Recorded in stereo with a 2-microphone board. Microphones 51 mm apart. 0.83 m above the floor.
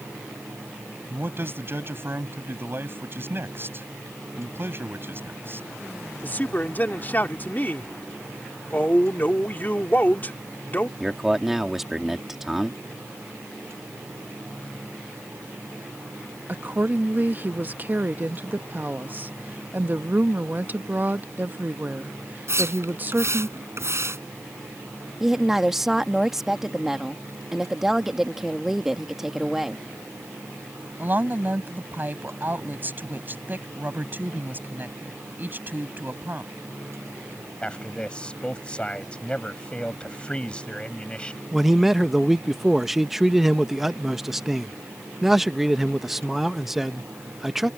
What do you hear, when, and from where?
1.1 s a man speaking: 45° right (ahead or behind)
6.2 s a woman speaking: 40° left (ahead or behind)
11.0 s a man speaking: 5° right (ahead or behind)
16.5 s a woman speaking: 35° right (ahead or behind)
22.5 s a splash: 60° right (ahead or behind)
25.2 s a woman speaking: 5° right (ahead or behind)
31.0 s a woman speaking: 35° right (ahead or behind)
37.6 s a man speaking: 20° left (ahead or behind)
41.5 s a man speaking: 5° right (ahead or behind)